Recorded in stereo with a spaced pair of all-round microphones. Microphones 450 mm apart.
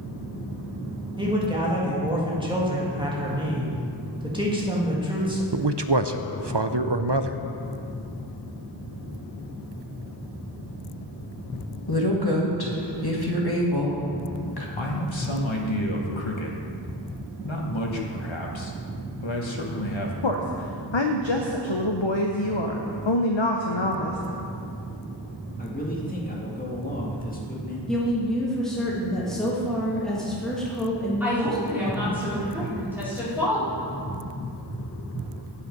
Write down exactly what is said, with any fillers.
He would gather the orphan children at her knee to teach them the truths. Which was it, father or mother? Little goat, if you're able. I have some idea of cricket. Not much, perhaps, but I certainly have. Of course. I'm just such a little boy as you are, only not a novice. I really think I will go along with this movement. He only knew for certain that so far as his first hope in I hope they are not so important as to fall.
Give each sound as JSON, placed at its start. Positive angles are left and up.
{"t": 1.2, "sound": "a man speaking", "side_deg": -10, "distance_m": 2.0}
{"t": 5.5, "sound": "a man speaking", "side_deg": -65, "distance_m": 0.5}
{"t": 11.9, "sound": "a woman speaking", "side_deg": 55, "distance_m": 1.9}
{"t": 14.8, "sound": "a man speaking", "side_deg": 85, "distance_m": 1.4}
{"t": 20.2, "sound": "a woman speaking", "side_deg": 80, "distance_m": 0.7}
{"t": 25.6, "sound": "a man speaking", "side_deg": 20, "distance_m": 2.0}
{"t": 27.9, "sound": "a woman speaking", "side_deg": 0, "distance_m": 1.6}
{"t": 31.2, "sound": "a woman speaking", "side_deg": -5, "distance_m": 4.0}